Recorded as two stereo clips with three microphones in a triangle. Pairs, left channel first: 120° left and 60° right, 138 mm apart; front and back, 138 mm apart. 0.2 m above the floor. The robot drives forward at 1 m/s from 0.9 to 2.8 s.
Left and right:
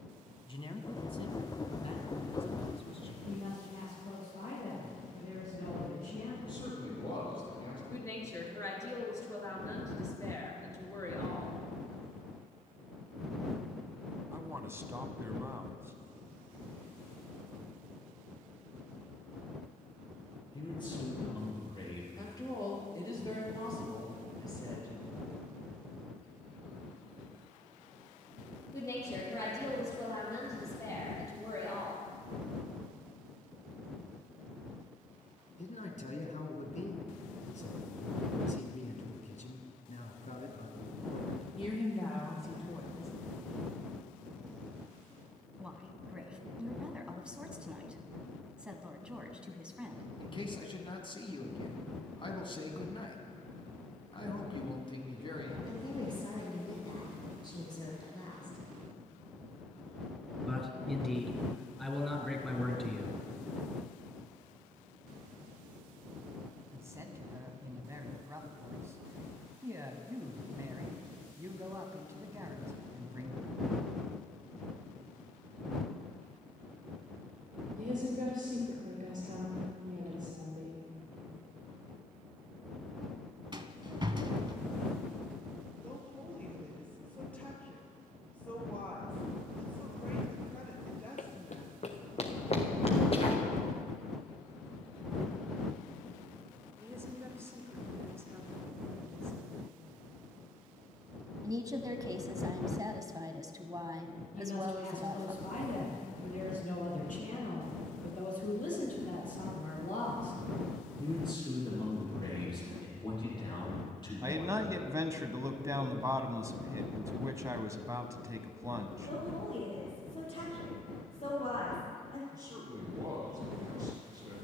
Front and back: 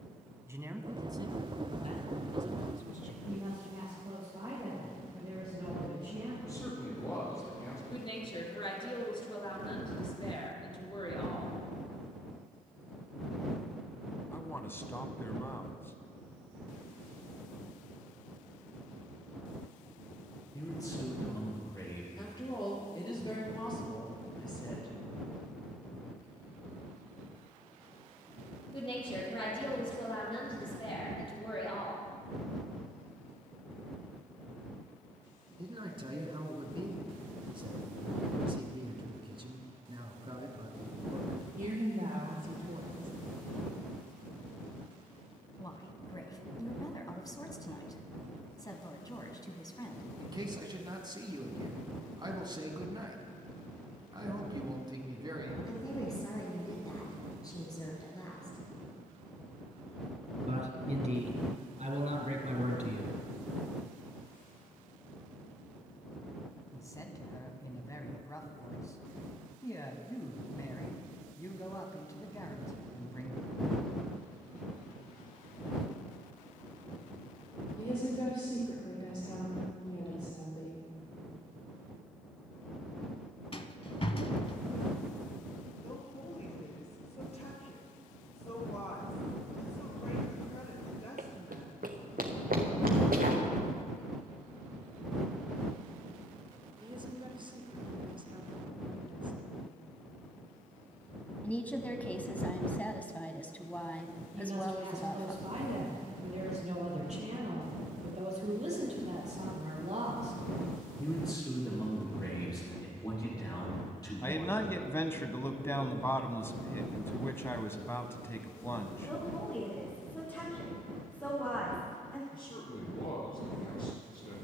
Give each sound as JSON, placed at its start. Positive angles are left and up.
{"t": 0.5, "sound": "a man speaking", "azimuth_deg": 120, "distance_m": 1.3}
{"t": 3.2, "sound": "a woman speaking", "azimuth_deg": 125, "distance_m": 7.0}
{"t": 6.4, "sound": "a man speaking", "azimuth_deg": 65, "distance_m": 6.5}
{"t": 7.9, "sound": "a woman speaking", "azimuth_deg": 55, "distance_m": 4.0}
{"t": 14.3, "sound": "a man speaking", "azimuth_deg": -35, "distance_m": 1.0}
{"t": 20.5, "sound": "a man speaking", "azimuth_deg": 65, "distance_m": 5.0}
{"t": 22.2, "sound": "a woman speaking", "azimuth_deg": 60, "distance_m": 4.5}
{"t": 28.7, "sound": "a woman speaking", "azimuth_deg": 55, "distance_m": 5.0}
{"t": 35.6, "sound": "a man speaking", "azimuth_deg": 135, "distance_m": 2.0}
{"t": 41.6, "sound": "a woman speaking", "azimuth_deg": 165, "distance_m": 5.0}
{"t": 45.6, "sound": "a woman speaking", "azimuth_deg": 15, "distance_m": 1.6}
{"t": 50.2, "sound": "a man speaking", "azimuth_deg": 140, "distance_m": 2.0}
{"t": 55.7, "sound": "a woman speaking", "azimuth_deg": 60, "distance_m": 3.0}
{"t": 60.5, "sound": "a man speaking", "azimuth_deg": -155, "distance_m": 3.5}
{"t": 66.7, "sound": "a man speaking", "azimuth_deg": -25, "distance_m": 1.5}
{"t": 77.7, "sound": "a woman speaking", "azimuth_deg": -40, "distance_m": 3.5}
{"t": 83.5, "sound": "a rattle", "azimuth_deg": -20, "distance_m": 0.8}
{"t": 85.8, "sound": "a woman speaking", "azimuth_deg": 40, "distance_m": 4.0}
{"t": 91.2, "sound": "running footsteps", "azimuth_deg": 150, "distance_m": 1.1}
{"t": 96.8, "sound": "a woman speaking", "azimuth_deg": -130, "distance_m": 2.0}
{"t": 101.4, "sound": "a woman speaking", "azimuth_deg": -65, "distance_m": 1.2}
{"t": 104.3, "sound": "a woman speaking", "azimuth_deg": 145, "distance_m": 6.0}
{"t": 111.0, "sound": "a man speaking", "azimuth_deg": 60, "distance_m": 6.5}
{"t": 114.2, "sound": "a man speaking", "azimuth_deg": -40, "distance_m": 1.0}
{"t": 119.1, "sound": "a woman speaking", "azimuth_deg": 80, "distance_m": 6.5}
{"t": 122.3, "sound": "a man speaking", "azimuth_deg": 0, "distance_m": 5.5}